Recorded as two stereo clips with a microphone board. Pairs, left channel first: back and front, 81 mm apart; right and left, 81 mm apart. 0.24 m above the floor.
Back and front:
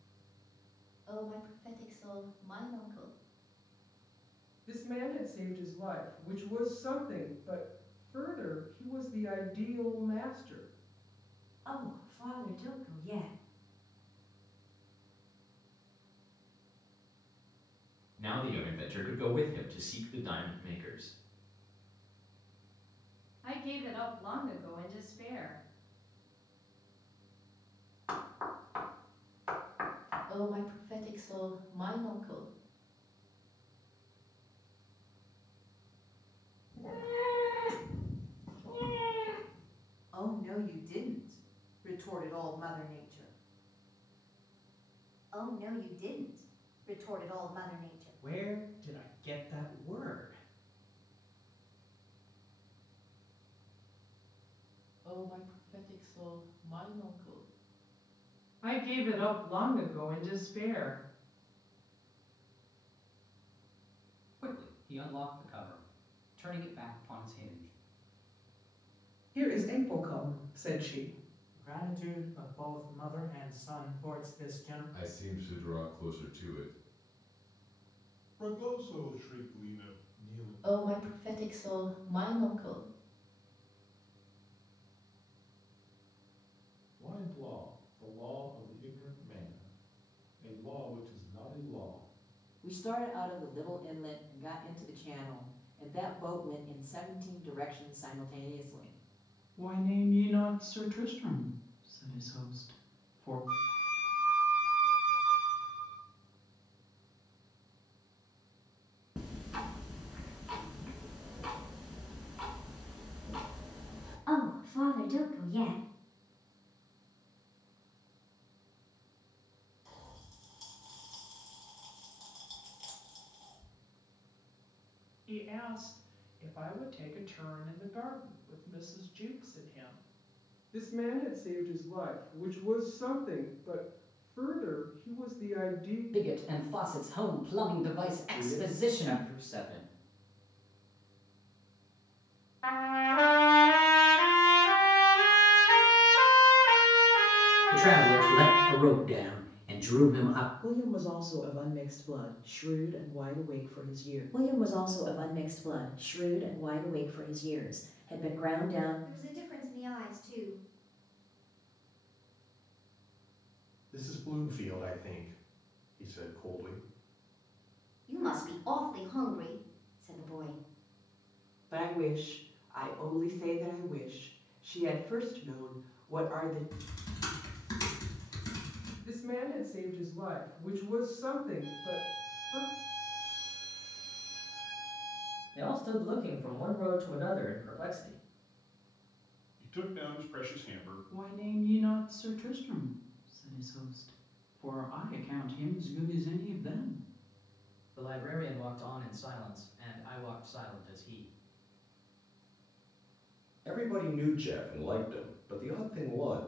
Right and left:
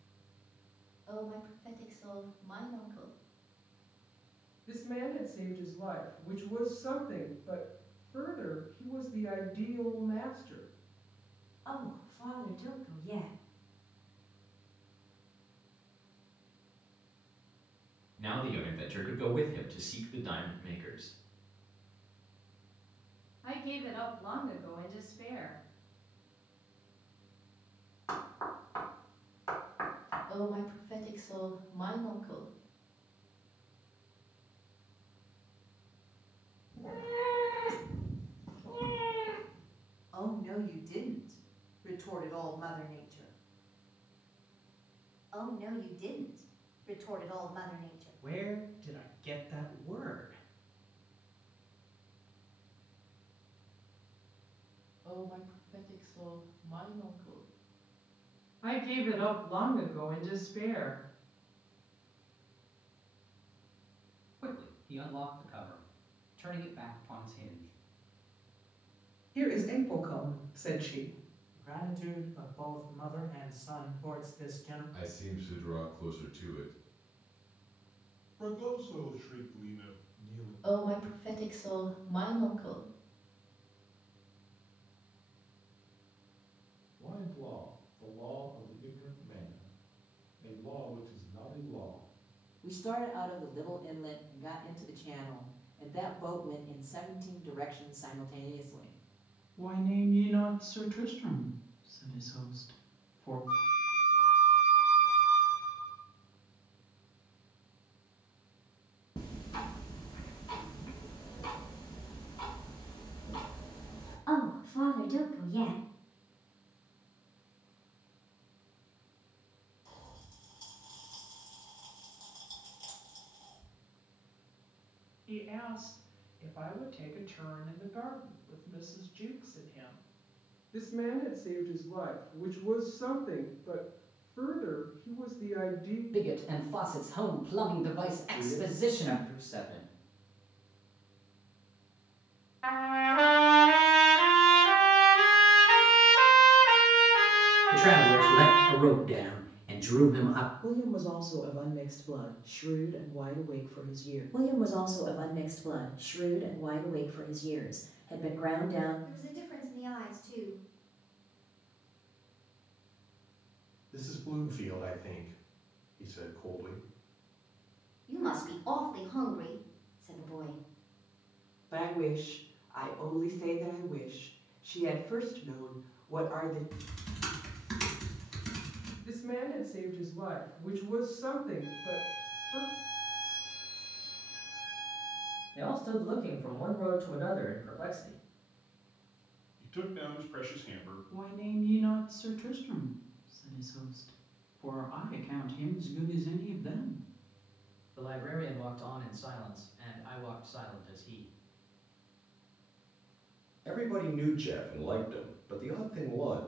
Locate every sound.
1.1 s a woman speaking: 95° right, 1.4 m; by 3.2 s 115° left, 1.4 m
4.7 s a woman speaking: 95° right, 1.2 m
11.7 s a woman speaking: 70° right, 1.8 m
18.2 s a man speaking: 20° left, 1.3 m
23.4 s a woman speaking: 105° right, 1.7 m
28.1 s knocking: 70° right, 1.4 m
30.3 s a woman speaking: 55° right, 1.3 m
36.7 s a cat meowing: 135° right, 0.8 m
40.1 s a woman speaking: 115° right, 1.8 m
45.3 s a woman speaking: 10° left, 1.1 m
48.2 s a man speaking: 175° left, 1.4 m
55.0 s a woman speaking: 65° left, 1.3 m
58.6 s a woman speaking: 115° right, 2.0 m
64.4 s a man speaking: 60° left, 1.0 m
69.3 s a woman speaking: 20° right, 1.0 m
71.5 s a man speaking: 175° left, 1.2 m
74.9 s a man speaking: straight behind, 1.9 m
78.4 s a man speaking: straight behind, 0.9 m
80.6 s a woman speaking: 30° right, 1.3 m
87.0 s a man speaking: 80° right, 1.7 m
92.6 s a woman speaking: 120° right, 1.2 m
99.6 s a woman speaking: 130° right, 1.2 m
103.5 s a flute: 85° right, 1.0 m
109.2 s ticking: 85° right, 0.8 m
114.3 s a woman speaking: 100° right, 1.7 m
119.8 s a pop: 85° right, 1.3 m
125.3 s a woman speaking: 70° left, 1.0 m
130.7 s a woman speaking: 95° right, 1.5 m
136.1 s a man speaking: 60° left, 1.1 m
138.3 s a man speaking: 130° right, 1.1 m
142.6 s a trumpet: 175° right, 0.6 m
147.7 s a man speaking: 15° left, 1.6 m
150.6 s a woman speaking: 90° right, 1.8 m
154.3 s a woman speaking: 120° right, 1.3 m
159.0 s a woman speaking: 75° right, 1.2 m
163.9 s a man speaking: 130° right, 1.2 m
168.1 s a woman speaking: 60° right, 1.1 m
171.7 s a woman speaking: 70° right, 1.2 m
176.7 s typing on a keyboard: 175° right, 0.8 m
179.1 s a woman speaking: 25° left, 1.3 m
181.6 s a violin: 105° right, 1.6 m
185.6 s a man speaking: 105° right, 1.1 m
189.6 s a man speaking: 140° right, 1.1 m
191.1 s a woman speaking: 140° right, 1.4 m
198.0 s a man speaking: 165° left, 1.8 m
203.7 s a man speaking: 25° left, 1.1 m